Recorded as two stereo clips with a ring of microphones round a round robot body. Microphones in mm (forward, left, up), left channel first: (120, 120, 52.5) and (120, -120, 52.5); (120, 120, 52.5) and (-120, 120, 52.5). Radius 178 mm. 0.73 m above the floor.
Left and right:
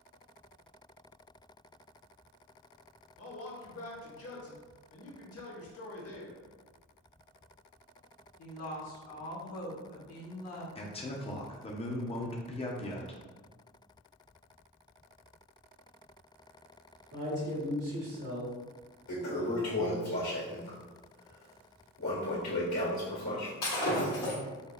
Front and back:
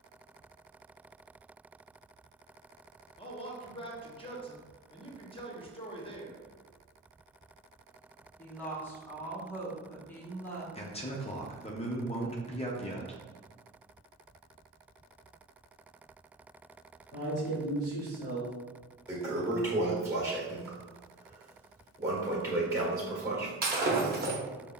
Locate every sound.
3.2 s a man speaking: 70° left, 1.0 m
8.4 s a woman speaking: 85° left, 1.2 m
10.8 s a man speaking: 45° left, 0.5 m
17.1 s a man speaking: 110° right, 1.6 m
19.1 s a toilet flushing: 100° left, 1.7 m
23.6 s breaking glass: 125° left, 1.1 m